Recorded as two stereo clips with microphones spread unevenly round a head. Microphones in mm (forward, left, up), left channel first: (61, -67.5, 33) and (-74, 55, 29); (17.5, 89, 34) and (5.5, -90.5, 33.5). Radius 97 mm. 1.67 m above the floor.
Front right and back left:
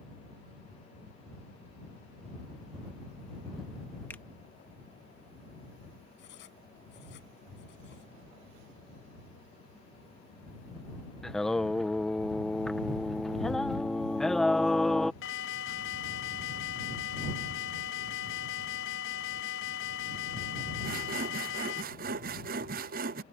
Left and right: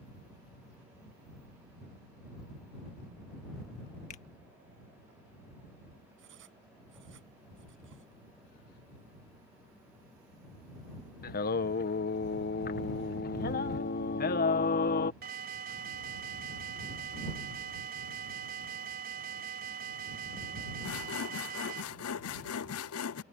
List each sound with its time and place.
4.1 s a finger snap: 35° left
6.2 s writing: 75° right
11.2 s singing: 45° left
15.2 s an alarm: 55° right
20.8 s sawing: 90° left